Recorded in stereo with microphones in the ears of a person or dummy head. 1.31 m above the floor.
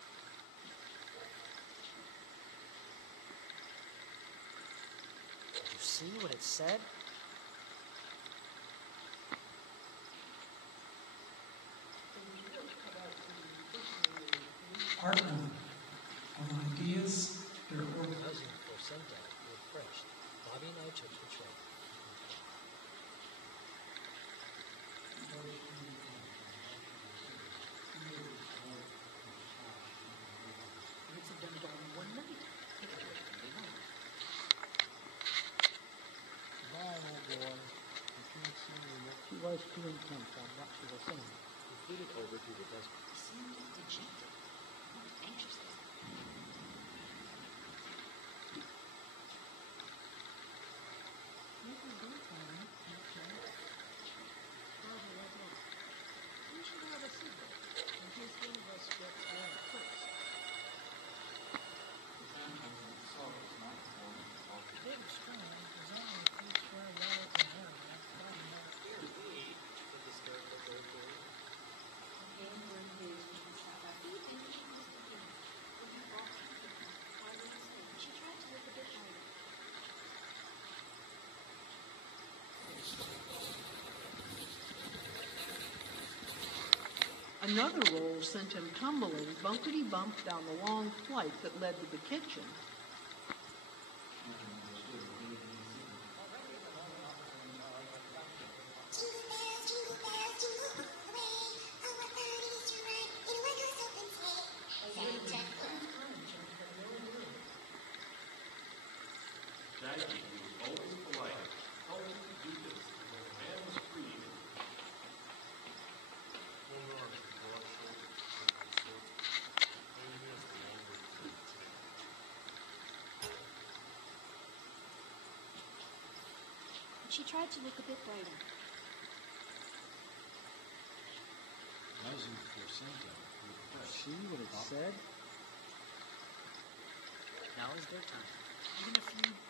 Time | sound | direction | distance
5.6 | a man speaking | 80° right | 0.7 m
12.2 | a woman speaking | 35° left (ahead or behind) | 5.5 m
15.0 | a man speaking | 60° left (ahead or behind) | 7.5 m
18.2 | a man speaking | 45° left (ahead or behind) | 1.0 m
25.1 | a man speaking | centre (ahead or behind) | 8.5 m
31.1 | a man speaking | 5° right (ahead or behind) | 2 m
36.6 | a man speaking | 30° left (ahead or behind) | 0.9 m
39.2 | a man speaking | 10° left (ahead or behind) | 1.2 m
41.7 | a man speaking | 50° left (ahead or behind) | 0.9 m
43.1 | a man speaking | 15° left (ahead or behind) | 4 m
46.0 | an explosion | 80° left | 9 m
51.6 | a woman speaking | 45° left (ahead or behind) | 1.4 m
54.8 | a woman speaking | 45° left (ahead or behind) | 1.8 m
59.2 | a violin | 40° right (ahead or behind) | 1.4 m
62.1 | a man speaking | 30° left (ahead or behind) | 6 m
64.7 | a man speaking | 65° right (ahead or behind) | 1.3 m
68.8 | a man speaking | 35° right (ahead or behind) | 3 m
72.2 | a woman speaking | 15° right (ahead or behind) | 4 m
74.0 | a woman speaking | 80° left | 2.5 m
77.9 | a woman speaking | centre (ahead or behind) | 2.5 m
82.5 | writing | 35° left (ahead or behind) | 6 m
87.4 | a woman speaking | 5° right (ahead or behind) | 1.5 m
94.2 | a man speaking | 35° left (ahead or behind) | 8.5 m
96.2 | a man speaking | 20° right (ahead or behind) | 5.5 m
98.9 | singing | 50° left (ahead or behind) | 3 m
104.8 | a woman speaking | 40° right (ahead or behind) | 5.5 m
109.8 | a man speaking | centre (ahead or behind) | 9 m
114.6 | running footsteps | 5° left (ahead or behind) | 3.5 m
116.7 | a man speaking | 40° right (ahead or behind) | 4 m
123.2 | a clunk | 65° right (ahead or behind) | 1.8 m
127.0 | a woman speaking | 35° right (ahead or behind) | 0.9 m
132.0 | a man speaking | 55° left (ahead or behind) | 2 m
133.6 | a man speaking | 50° left (ahead or behind) | 0.6 m
137.6 | a man speaking | 80° left | 0.8 m